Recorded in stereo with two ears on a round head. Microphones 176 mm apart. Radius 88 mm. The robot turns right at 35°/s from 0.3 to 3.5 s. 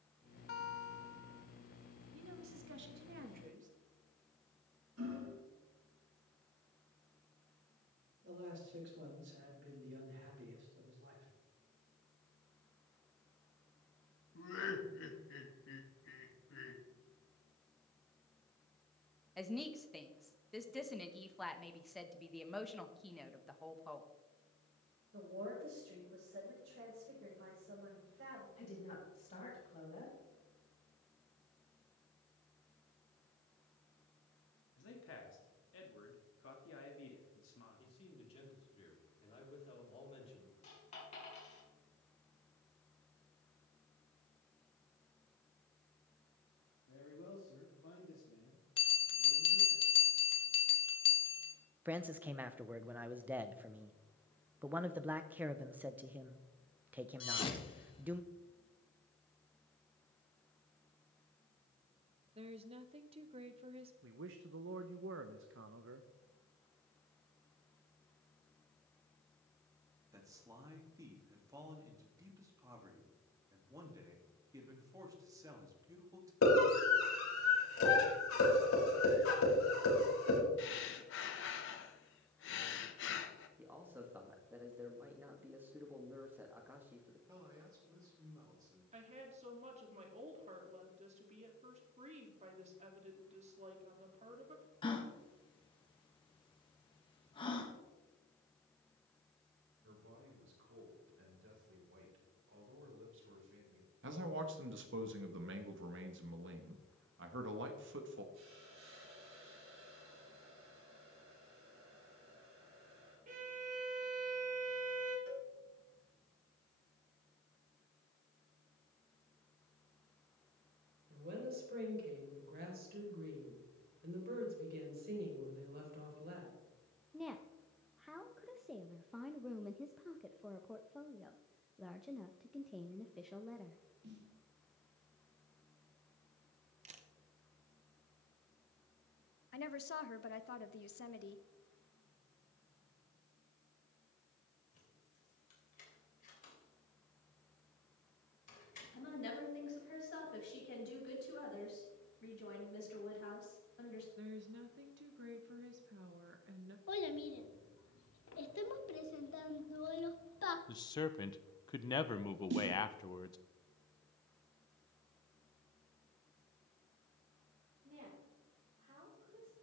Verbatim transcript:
You know Missus Gushington Andrews? The last six months had been the unhappiest of his life. As Niecks thinks, this dissonant E-flat may be said to be the emotional keynote of the whole poem. The war of the street was suddenly transfigured by some unfathomable... I did not start, Clodagh. As they passed, Edward caught the eye of Edith and smiled. He seemed a gentle spirit, and I withheld all mention. Very well, sir. Find this man. Francis came afterward when I was dead for me. But one of the black cherubim said to him, "Take him not. Do..." There is nothing too great for his... We wish to the Lord you were, Miss Conover. That sly thief had fallen into deepest poverty, and one day he had been forced to sell his beautiful... He also thought that as there might not be a suitable nurse at Akashi for the... Elias, Miss Melson. I had so much of my old heart left as to be at first grieved by this evident dislike on the part of a... Her body was cold and deathly white, although her lips were faintly... As I watched them disposing of the mangled remains of Malene, I heard a light footfall. And when the spring came, the grass stood green, and the birds began singing where they left off laughing. Now, how could a sailor find room in his pocket for a portfolio large enough to contain an official letter? I never saw her, but I thought of the Yosemite. Emma never thinks of herself if she can do good to others, rejoined Mister Woodhouse. Under there is nothing too great for his power, and no... Hola, miren. Estamos presentando a los pa... The serpent could never move away afterwards.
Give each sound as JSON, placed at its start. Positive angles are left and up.
{"t": 0.5, "sound": "a guitar", "azimuth_deg": 60, "distance_m": 1.5}
{"t": 2.1, "sound": "a woman speaking", "azimuth_deg": -90, "distance_m": 1.5}
{"t": 5.0, "sound": "hammering", "side_deg": -85, "distance_m": 5.5}
{"t": 8.2, "sound": "a man speaking", "side_deg": -60, "distance_m": 4.5}
{"t": 14.3, "sound": "laughter", "side_deg": 70, "distance_m": 2.0}
{"t": 19.4, "sound": "a woman speaking", "side_deg": 0, "distance_m": 1.2}
{"t": 25.1, "sound": "a woman speaking", "side_deg": -65, "distance_m": 5.0}
{"t": 28.6, "sound": "a woman speaking", "side_deg": 40, "distance_m": 4.0}
{"t": 34.8, "sound": "a man speaking", "side_deg": 70, "distance_m": 2.0}
{"t": 37.8, "sound": "a man speaking", "side_deg": 30, "distance_m": 3.5}
{"t": 40.6, "sound": "a dropped coin", "side_deg": 35, "distance_m": 5.0}
{"t": 46.9, "sound": "a man speaking", "side_deg": 75, "distance_m": 2.5}
{"t": 48.8, "sound": "a bell", "side_deg": 25, "distance_m": 1.2}
{"t": 51.9, "sound": "a man speaking", "side_deg": -10, "distance_m": 0.7}
{"t": 57.2, "sound": "a thud", "side_deg": 25, "distance_m": 1.1}
{"t": 62.4, "sound": "a woman speaking", "side_deg": -30, "distance_m": 0.9}
{"t": 64.0, "sound": "a man speaking", "side_deg": -70, "distance_m": 0.7}
{"t": 70.1, "sound": "a man speaking", "side_deg": -15, "distance_m": 2.0}
{"t": 76.4, "sound": "a scream", "side_deg": 75, "distance_m": 5.5}
{"t": 80.6, "sound": "breathing", "side_deg": 65, "distance_m": 1.1}
{"t": 83.6, "sound": "a man speaking", "side_deg": -10, "distance_m": 2.0}
{"t": 87.3, "sound": "a man speaking", "side_deg": -20, "distance_m": 3.0}
{"t": 88.9, "sound": "a woman speaking", "side_deg": -35, "distance_m": 2.5}
{"t": 94.8, "sound": "a gasp", "side_deg": 25, "distance_m": 1.7}
{"t": 99.8, "sound": "a man speaking", "side_deg": -70, "distance_m": 4.5}
{"t": 104.0, "sound": "a man speaking", "side_deg": -65, "distance_m": 1.1}
{"t": 108.3, "sound": "a hiss", "side_deg": -70, "distance_m": 6.0}
{"t": 113.3, "sound": "a violin", "side_deg": -40, "distance_m": 2.5}
{"t": 115.3, "sound": "a cowbell", "side_deg": 70, "distance_m": 6.0}
{"t": 121.1, "sound": "a woman speaking", "side_deg": -50, "distance_m": 3.5}
{"t": 127.1, "sound": "a woman speaking", "side_deg": 0, "distance_m": 0.6}
{"t": 134.0, "sound": "a snare drum", "side_deg": -55, "distance_m": 2.0}
{"t": 136.8, "sound": "a camera shutter", "side_deg": -35, "distance_m": 0.9}
{"t": 139.5, "sound": "a woman speaking", "side_deg": 55, "distance_m": 0.7}
{"t": 144.7, "sound": "keys jangling", "side_deg": 40, "distance_m": 3.0}
{"t": 148.9, "sound": "a woman speaking", "side_deg": 55, "distance_m": 6.0}
{"t": 154.2, "sound": "a woman speaking", "side_deg": -60, "distance_m": 1.0}
{"t": 156.9, "sound": "a child speaking", "side_deg": 75, "distance_m": 1.3}
{"t": 160.7, "sound": "a man speaking", "side_deg": 20, "distance_m": 0.6}
{"t": 162.5, "sound": "a snare drum", "side_deg": -65, "distance_m": 1.2}
{"t": 167.8, "sound": "a woman speaking", "side_deg": -45, "distance_m": 6.5}